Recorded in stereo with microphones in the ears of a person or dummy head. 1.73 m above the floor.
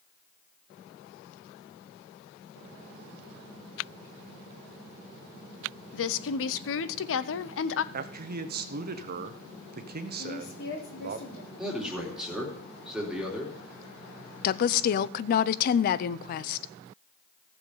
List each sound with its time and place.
5.9 s a woman speaking: 75° left (ahead or behind), 0.8 m
7.9 s a man speaking: 45° right (ahead or behind), 1.0 m
10.2 s a woman speaking: 65° left (ahead or behind), 3.5 m
11.6 s a man speaking: centre (ahead or behind), 3 m
14.4 s a woman speaking: 55° left (ahead or behind), 0.6 m